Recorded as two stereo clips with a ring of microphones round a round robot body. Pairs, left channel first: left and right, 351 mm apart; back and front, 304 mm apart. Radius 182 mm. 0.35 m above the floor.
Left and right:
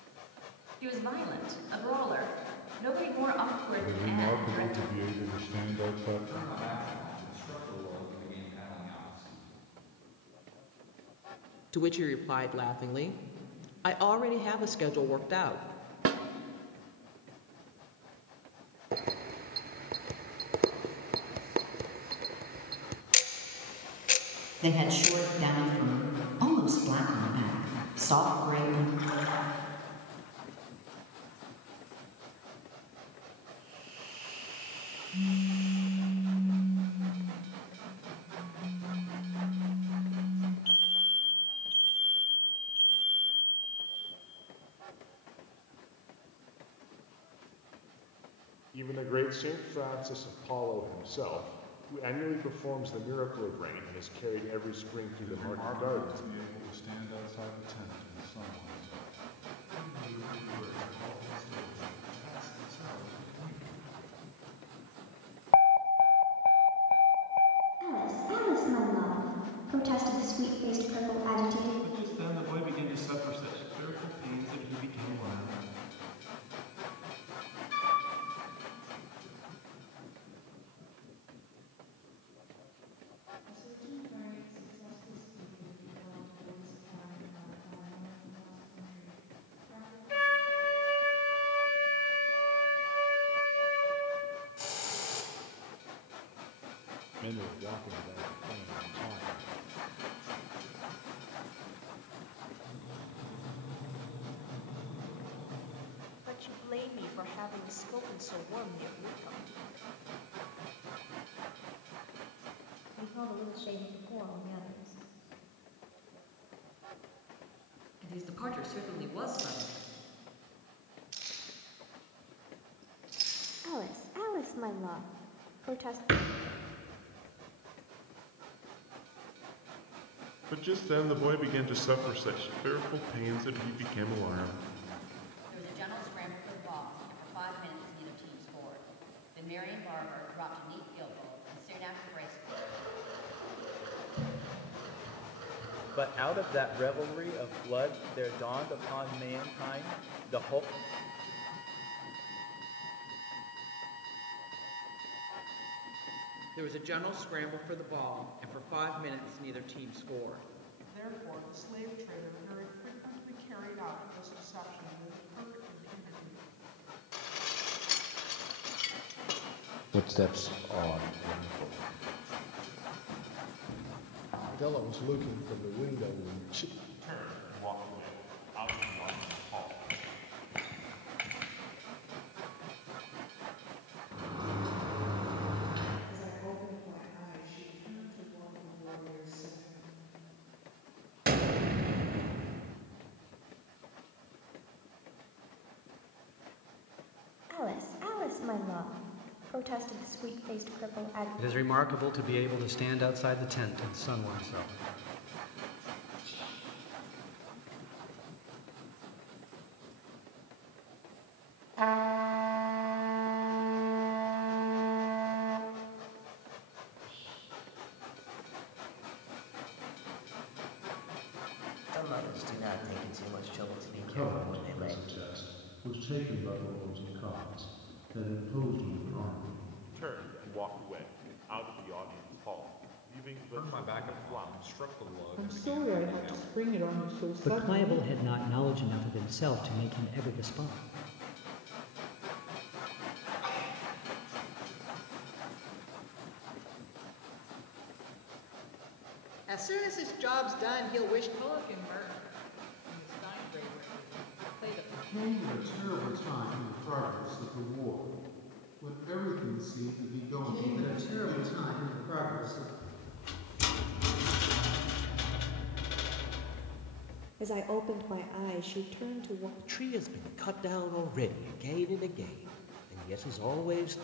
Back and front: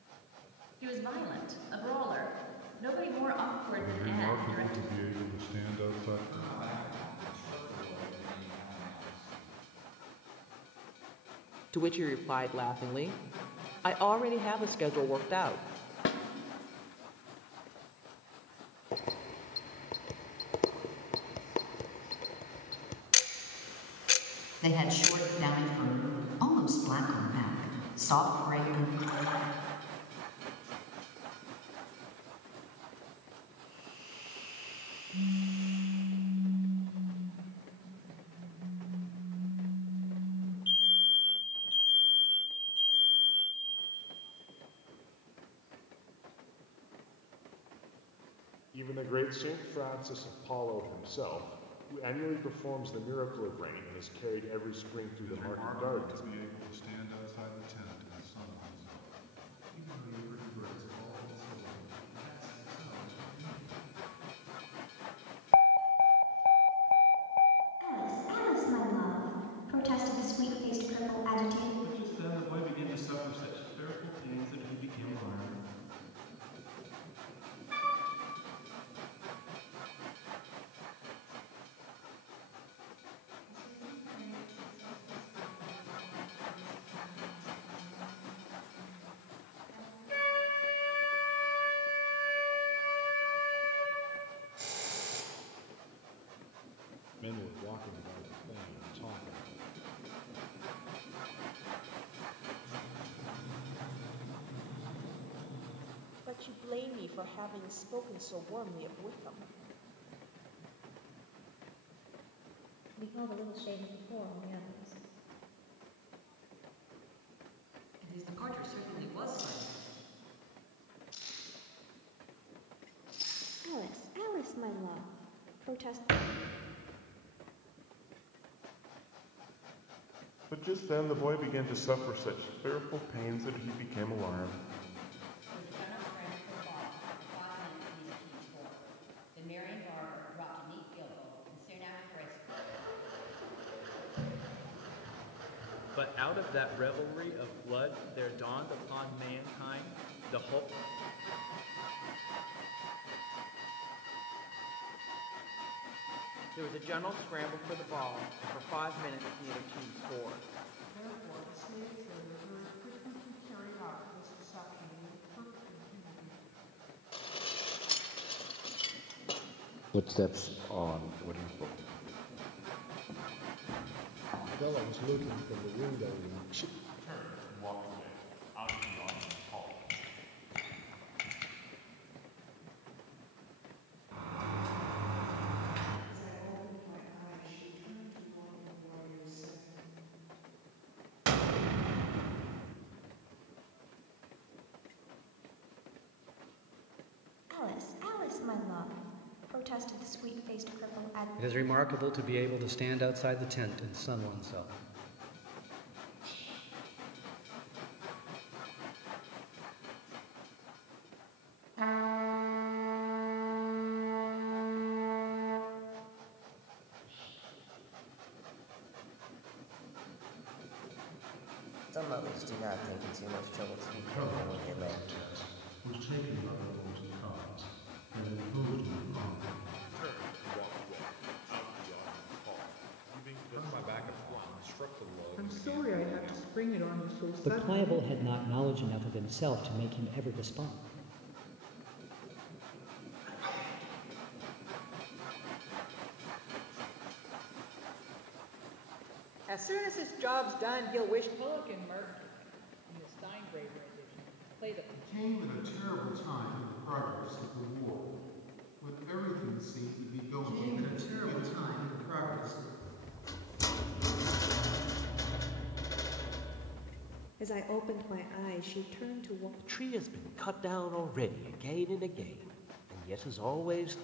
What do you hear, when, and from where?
0.8 s a woman speaking: 50° right, 2.5 m
3.8 s a man speaking: 30° right, 1.3 m
6.3 s a man speaking: 5° left, 8 m
11.7 s a woman speaking: 100° left, 1.0 m
16.1 s a snare drum: 135° right, 0.9 m
18.9 s keys jangling: 135° right, 0.6 m
23.1 s ticking: 150° left, 0.9 m
24.6 s a woman speaking: 160° right, 4 m
29.0 s a splash: 150° left, 4 m
33.6 s a hiss: 80° right, 6 m
35.1 s a pop: 20° right, 1.5 m
40.7 s a fire alarm: 105° left, 7 m
48.7 s a man speaking: 140° left, 1.5 m
55.2 s a man speaking: 165° left, 3 m
59.7 s a man speaking: 60° right, 4.5 m
65.5 s an alarm: 135° left, 0.8 m
67.8 s a woman speaking: 165° right, 5 m
71.8 s a man speaking: 130° right, 4.5 m
77.7 s a flute: 85° left, 5.5 m
83.5 s a woman speaking: 10° left, 8.5 m
90.1 s a flute: 120° left, 6.5 m
94.6 s a hiss: 50° left, 3 m
97.2 s a man speaking: 140° right, 0.9 m
102.6 s breathing: 130° left, 3 m
106.3 s a woman speaking: 70° left, 1.6 m
113.0 s a woman speaking: 130° left, 1.5 m
118.0 s a man speaking: straight ahead, 4.5 m
119.3 s keys jangling: 105° right, 5.5 m
123.6 s a woman speaking: 15° right, 1.1 m
126.1 s a thud: 30° right, 1.7 m
130.5 s a man speaking: 105° right, 1.2 m
135.5 s a woman speaking: 110° right, 3 m
142.5 s scissors: 55° right, 3.5 m
146.0 s a man speaking: 170° left, 1.1 m
150.7 s an alarm clock: 130° right, 3 m
156.6 s a woman speaking: 100° right, 1.1 m
160.9 s a woman speaking: 100° right, 3 m
167.1 s dishes clattering: 110° left, 1.3 m
169.9 s footsteps: 115° left, 0.7 m; by 175.3 s 80° left, 6.5 m
174.6 s a man speaking: 40° left, 1.4 m
176.9 s a man speaking: 95° right, 2.5 m
178.7 s a pop: 175° right, 1.8 m
184.1 s a sliding door: 10° right, 1.6 m
186.1 s a woman speaking: 10° left, 7.5 m
191.3 s an explosion: 25° right, 0.8 m
197.5 s a woman speaking: 5° right, 2.0 m
201.4 s a man speaking: 50° left, 1.3 m
206.2 s whispering: 15° right, 7.5 m
211.8 s a trumpet: 60° right, 1.4 m
216.9 s whispering: 50° right, 5.5 m
221.9 s a man speaking: 80° left, 2.5 m
223.9 s a man speaking: 10° right, 4.5 m
229.8 s a man speaking: 170° right, 1.4 m
233.6 s a man speaking: 45° left, 1.9 m
235.4 s a woman speaking: 150° right, 1.4 m
237.4 s a man speaking: 60° left, 1.0 m
243.2 s a sneeze: 50° left, 4.5 m
249.5 s a woman speaking: 80° left, 1.6 m
251.4 s a woman speaking: 60° left, 1.3 m
254.9 s a man speaking: 165° left, 3.5 m
260.3 s a man speaking: 10° left, 5.5 m
262.8 s a rattle: 105° left, 0.7 m
267.4 s a woman speaking: 150° right, 0.9 m
269.6 s a man speaking: 100° left, 1.0 m